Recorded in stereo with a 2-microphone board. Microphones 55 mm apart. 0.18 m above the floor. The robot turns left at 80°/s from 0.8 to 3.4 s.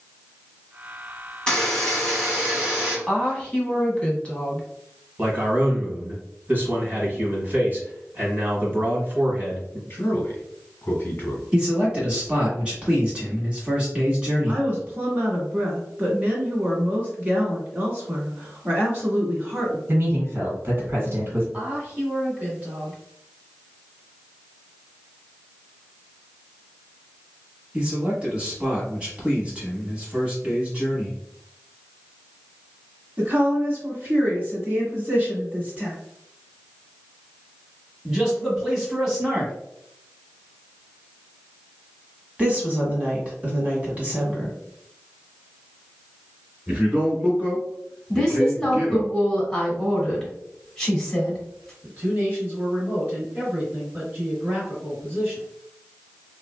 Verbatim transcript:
Ah, he were a good dog. Like our own moon, this one had a human face, and now the broad forehead. Surely, quoth he to him. He selected a spot which pleased him in his first day's journey. I was plumb out of breath, but men who are most gallant elsewhere are absolutely heartless. The meeting felt that the president was... Ah, he were a good dog. He selected a spot which pleased him in his first day's journey. The colonists were furious at the imposition of this tax. Just the place for a snark. This was on the night of the ninth of December. If you don't look up... This is not the wool I ordered, she said. The two nations were remote in everything but geographical position.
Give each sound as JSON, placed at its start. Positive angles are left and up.
{"t": 1.5, "sound": "a buzzer", "side_deg": 15, "distance_m": 1.3}
{"t": 3.1, "sound": "a woman speaking", "side_deg": 10, "distance_m": 1.0}
{"t": 5.2, "sound": "a man speaking", "side_deg": -35, "distance_m": 1.2}
{"t": 9.9, "sound": "a man speaking", "side_deg": 40, "distance_m": 1.5}
{"t": 11.5, "sound": "a man speaking", "side_deg": -20, "distance_m": 1.4}
{"t": 14.5, "sound": "a woman speaking", "side_deg": -30, "distance_m": 1.4}
{"t": 19.9, "sound": "a man speaking", "side_deg": -40, "distance_m": 1.9}
{"t": 21.5, "sound": "a woman speaking", "side_deg": -25, "distance_m": 1.6}
{"t": 27.7, "sound": "a man speaking", "side_deg": -20, "distance_m": 1.3}
{"t": 33.2, "sound": "a woman speaking", "side_deg": -30, "distance_m": 1.4}
{"t": 38.0, "sound": "a man speaking", "side_deg": -5, "distance_m": 1.2}
{"t": 42.4, "sound": "a woman speaking", "side_deg": -25, "distance_m": 1.3}
{"t": 46.7, "sound": "a man speaking", "side_deg": -20, "distance_m": 1.7}
{"t": 48.1, "sound": "a woman speaking", "side_deg": 10, "distance_m": 1.3}
{"t": 51.8, "sound": "a man speaking", "side_deg": -30, "distance_m": 2.0}